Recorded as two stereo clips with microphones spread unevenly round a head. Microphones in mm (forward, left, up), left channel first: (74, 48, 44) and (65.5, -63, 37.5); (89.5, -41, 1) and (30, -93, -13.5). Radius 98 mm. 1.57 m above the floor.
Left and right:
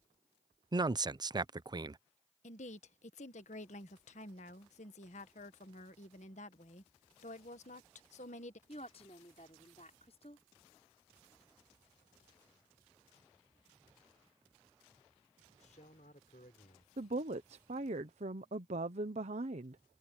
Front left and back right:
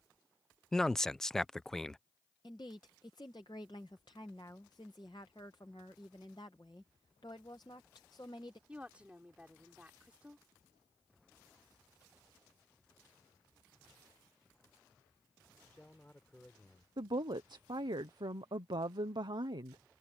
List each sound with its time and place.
0.7 s a man speaking: 40° right
2.4 s a woman speaking: 110° left
8.7 s a woman speaking: 135° left
15.5 s a man speaking: 115° left
17.0 s a woman speaking: 125° right